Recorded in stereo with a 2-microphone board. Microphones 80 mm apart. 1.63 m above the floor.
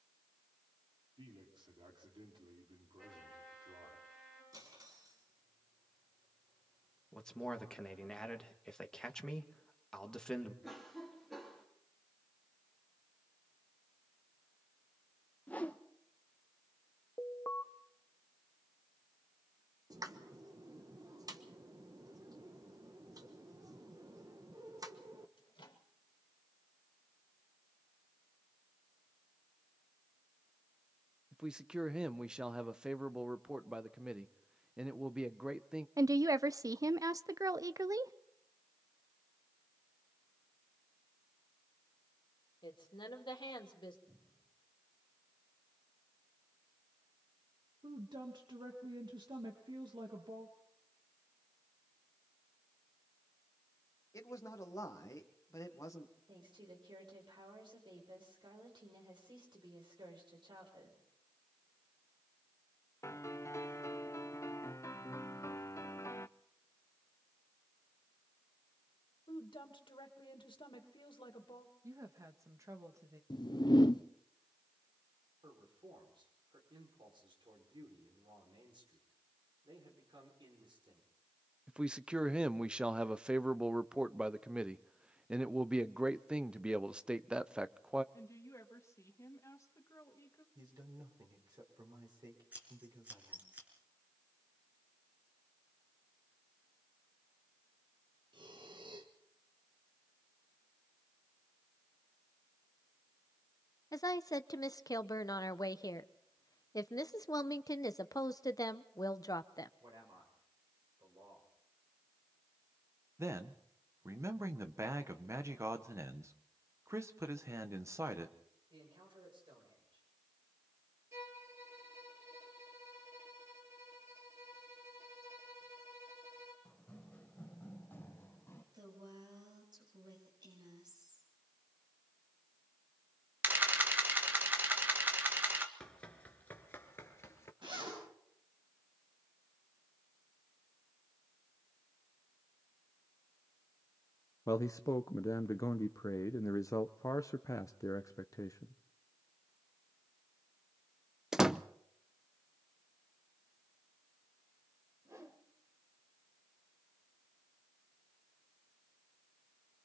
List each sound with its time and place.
1.2 s a man speaking: 85° right, 5 m
3.0 s a trumpet: 10° right (ahead or behind), 10 m
4.5 s cutlery clinking: 55° right (ahead or behind), 8 m
7.1 s a man speaking: 10° left (ahead or behind), 1.8 m
10.6 s a cough: 5° right (ahead or behind), 3 m
15.5 s a whoosh: 15° left (ahead or behind), 0.9 m
17.2 s an alarm: 30° left (ahead or behind), 1.1 m
19.9 s a pop: 50° right (ahead or behind), 1.2 m
25.4 s a microwave: 80° left, 2 m
31.3 s a man speaking: 10° right (ahead or behind), 0.7 m
36.0 s a woman speaking: 45° right (ahead or behind), 0.5 m
42.6 s a woman speaking: 70° left (ahead or behind), 2.5 m
44.1 s a cupboard door: 45° right (ahead or behind), 8 m
47.8 s a woman speaking: 70° right (ahead or behind), 2 m
54.1 s a man speaking: 40° left (ahead or behind), 1.9 m
56.3 s a woman speaking: 75° right (ahead or behind), 7 m
63.0 s a piano: 35° left (ahead or behind), 0.6 m
69.3 s a woman speaking: 85° left, 2.5 m
71.8 s a woman speaking: 40° right (ahead or behind), 1.7 m
73.3 s a whoosh: 60° left (ahead or behind), 0.6 m
75.4 s a man speaking: 80° right, 6 m
81.7 s a man speaking: 10° right (ahead or behind), 0.7 m
88.1 s a woman speaking: 40° left (ahead or behind), 2.5 m
90.5 s a man speaking: 55° right (ahead or behind), 4.5 m
92.5 s scissors: 20° right (ahead or behind), 5 m
98.3 s breathing: 75° right (ahead or behind), 1.6 m
103.9 s a woman speaking: 50° left (ahead or behind), 0.8 m
109.8 s a man speaking: 60° right (ahead or behind), 5.5 m
113.2 s a man speaking: 35° right (ahead or behind), 1.2 m
118.7 s a man speaking: 85° right, 8.5 m
121.1 s a violin: 40° right (ahead or behind), 5.5 m
126.7 s running footsteps: 10° left (ahead or behind), 5 m; by 128.6 s 30° left (ahead or behind), 3.5 m
128.7 s a woman speaking: 60° right (ahead or behind), 9 m
133.4 s a camera shutter: 25° right (ahead or behind), 1.6 m
135.8 s running footsteps: 10° left (ahead or behind), 1.7 m; by 137.5 s 35° left (ahead or behind), 2 m
137.6 s a zipper: 85° right, 8.5 m
144.5 s a man speaking: 40° left (ahead or behind), 0.6 m
151.3 s a door slam: 10° right (ahead or behind), 0.6 m
155.1 s a whoosh: 40° right (ahead or behind), 2 m